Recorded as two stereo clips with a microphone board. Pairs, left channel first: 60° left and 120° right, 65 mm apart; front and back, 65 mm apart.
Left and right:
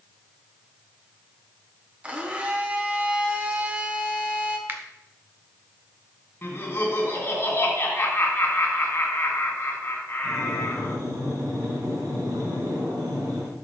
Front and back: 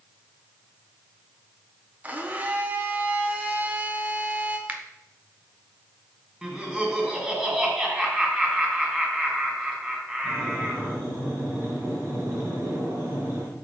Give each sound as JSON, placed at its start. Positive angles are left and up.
{"t": 2.0, "sound": "a blender", "azimuth_deg": -165, "distance_m": 0.9}
{"t": 4.7, "sound": "a finger snap", "azimuth_deg": -140, "distance_m": 0.8}
{"t": 6.4, "sound": "laughter", "azimuth_deg": 100, "distance_m": 1.9}
{"t": 10.2, "sound": "breathing", "azimuth_deg": -130, "distance_m": 3.5}